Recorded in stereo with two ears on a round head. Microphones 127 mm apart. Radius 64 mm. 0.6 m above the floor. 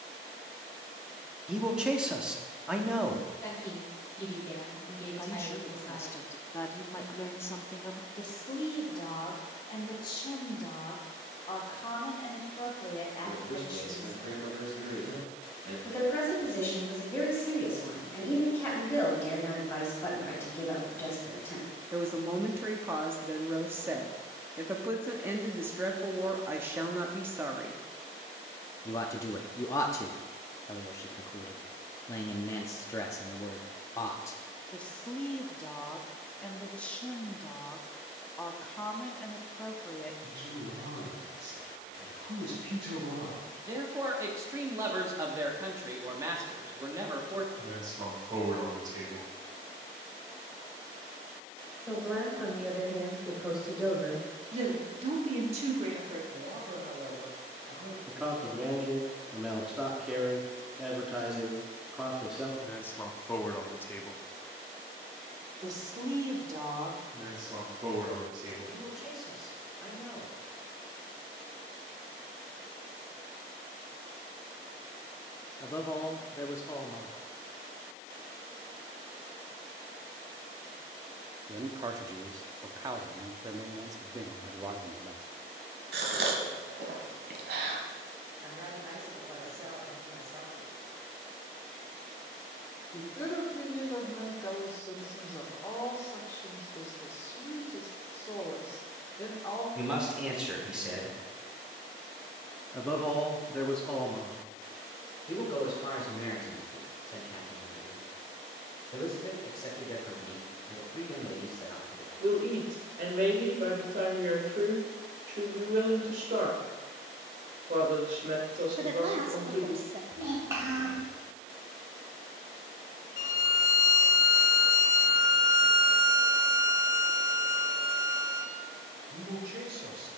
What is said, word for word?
He will chase us, I know. I'm sure you're fasted, that you might learn something of it. The sleeve dog and the chin dog are common and appropriate applications. But their presupposition was a very serious one, and even Captain Bill dared not advise Button-Bright to give up her desperate attempt. There was a momentary pause, then Rose said, "If it puts an end to this dreadful war, I shall not be sorry." "You ought to do it. You ought to," Alyosha concluded, laying immense stress on the word ought. The sleeve dog and the chin dog are common and appropriate. Who is Peter Robb? Therefore, extreme lovers of their country or masters were never forthcoming. Let's not forward on the table. So Blanche, on the other hand, proposed to Dover. Lily, don't be in too great a hurry. The cost of managing, the amount of stock carried, advertising, cost of selling. Let's not forward on the table. The sleeve dog. Let's not forward on the table. He will chase us, I know. Above all, there was Hallmark. Were any cartridges or powder among their maintenance bin had rotted in the dust. I'm rather nice of what I sell and myself. The good opinion of my fellow citizens of all sections is the sweetest solace in all. You must answer, he said. Above all, there was Alma. "We will go as far as Meryton with you," said Captain Liberty. Elizabeth accepted their company, and the three young ladies set out together. "We'll eat, and maybe by the time we are through, she'll be willing to start. Father Schmidt does the best complete." He will chase us,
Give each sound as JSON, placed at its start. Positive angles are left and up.
{"t": 1.5, "sound": "a man speaking", "side_deg": -5, "distance_m": 0.9}
{"t": 3.4, "sound": "a woman speaking", "side_deg": 20, "distance_m": 2.0}
{"t": 5.2, "sound": "a woman speaking", "side_deg": 20, "distance_m": 0.6}
{"t": 8.2, "sound": "a woman speaking", "side_deg": 35, "distance_m": 1.4}
{"t": 13.2, "sound": "a man speaking", "side_deg": -60, "distance_m": 3.5}
{"t": 15.8, "sound": "a woman speaking", "side_deg": 20, "distance_m": 3.0}
{"t": 21.9, "sound": "a woman speaking", "side_deg": -15, "distance_m": 0.7}
{"t": 28.9, "sound": "a man speaking", "side_deg": 20, "distance_m": 0.5}
{"t": 34.7, "sound": "a woman speaking", "side_deg": 10, "distance_m": 0.7}
{"t": 40.2, "sound": "a man speaking", "side_deg": -80, "distance_m": 4.0}
{"t": 43.7, "sound": "a man speaking", "side_deg": -20, "distance_m": 1.0}
{"t": 47.6, "sound": "a man speaking", "side_deg": -30, "distance_m": 3.0}
{"t": 51.9, "sound": "a woman speaking", "side_deg": -5, "distance_m": 2.0}
{"t": 54.5, "sound": "a woman speaking", "side_deg": -45, "distance_m": 1.5}
{"t": 56.3, "sound": "a man speaking", "side_deg": -70, "distance_m": 2.5}
{"t": 58.1, "sound": "a man speaking", "side_deg": -5, "distance_m": 1.1}
{"t": 62.6, "sound": "a man speaking", "side_deg": 15, "distance_m": 0.7}
{"t": 65.6, "sound": "a woman speaking", "side_deg": -25, "distance_m": 1.3}
{"t": 67.1, "sound": "a man speaking", "side_deg": -30, "distance_m": 1.3}
{"t": 68.7, "sound": "a man speaking", "side_deg": 0, "distance_m": 1.7}
{"t": 75.6, "sound": "a man speaking", "side_deg": 20, "distance_m": 0.6}
{"t": 81.5, "sound": "a man speaking", "side_deg": -25, "distance_m": 0.7}
{"t": 85.9, "sound": "a gasp", "side_deg": -75, "distance_m": 1.2}
{"t": 88.4, "sound": "a woman speaking", "side_deg": -25, "distance_m": 3.0}
{"t": 92.9, "sound": "a woman speaking", "side_deg": 20, "distance_m": 1.3}
{"t": 99.8, "sound": "a man speaking", "side_deg": -5, "distance_m": 2.0}
{"t": 102.7, "sound": "a man speaking", "side_deg": 5, "distance_m": 0.8}
{"t": 105.3, "sound": "a man speaking", "side_deg": 30, "distance_m": 2.0}
{"t": 112.2, "sound": "a woman speaking", "side_deg": -55, "distance_m": 2.0}
{"t": 118.8, "sound": "a woman speaking", "side_deg": -40, "distance_m": 0.9}
{"t": 120.1, "sound": "a child speaking", "side_deg": -25, "distance_m": 2.5}
{"t": 123.2, "sound": "a violin", "side_deg": 60, "distance_m": 0.6}
{"t": 129.1, "sound": "a man speaking", "side_deg": -70, "distance_m": 1.8}